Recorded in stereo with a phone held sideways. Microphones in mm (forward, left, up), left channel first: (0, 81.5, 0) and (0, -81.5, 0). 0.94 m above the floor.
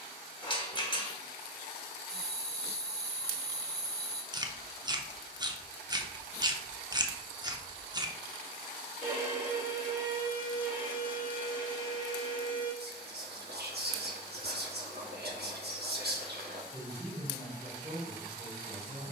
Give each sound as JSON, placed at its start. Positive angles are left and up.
{"t": 0.4, "sound": "a rattle", "side_deg": 30, "distance_m": 1.3}
{"t": 2.1, "sound": "a bell", "side_deg": -70, "distance_m": 0.8}
{"t": 4.3, "sound": "chewing", "side_deg": -25, "distance_m": 0.7}
{"t": 9.0, "sound": "a violin", "side_deg": -45, "distance_m": 3.0}
{"t": 12.8, "sound": "whispering", "side_deg": -70, "distance_m": 1.5}
{"t": 16.7, "sound": "a man speaking", "side_deg": -45, "distance_m": 3.5}